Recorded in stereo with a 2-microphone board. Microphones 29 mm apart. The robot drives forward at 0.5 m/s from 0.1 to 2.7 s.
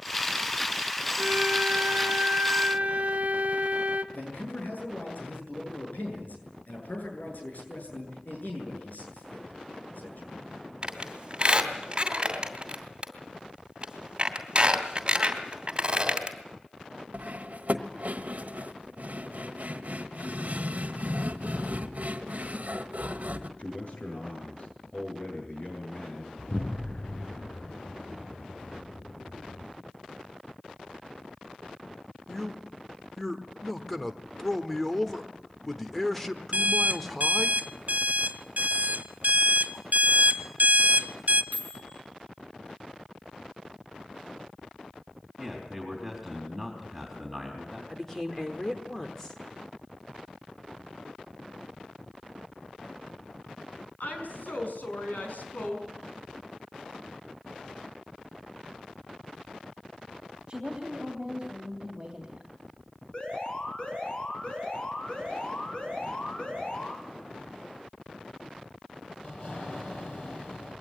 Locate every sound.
1.2 s a flute: 65° right (ahead or behind), 0.9 m
4.1 s a man speaking: 75° left (ahead or behind), 8.5 m
10.8 s a squeak: 35° right (ahead or behind), 2.5 m
17.1 s cutlery clinking: 70° right (ahead or behind), 1.2 m
23.6 s a man speaking: 50° left (ahead or behind), 8.5 m
26.4 s an explosion: 65° left (ahead or behind), 3.5 m
32.3 s a man speaking: 5° left (ahead or behind), 1.1 m
36.5 s an alarm clock: 90° right, 1.1 m
41.5 s a microwave: 70° left (ahead or behind), 5 m
45.4 s a man speaking: centre (ahead or behind), 4 m
47.9 s a woman speaking: 15° left (ahead or behind), 1.6 m
54.0 s a woman speaking: 75° left (ahead or behind), 6 m
60.5 s a woman speaking: 25° right (ahead or behind), 3 m
63.1 s an alarm: 30° left (ahead or behind), 5.5 m
69.2 s an explosion: 40° left (ahead or behind), 10 m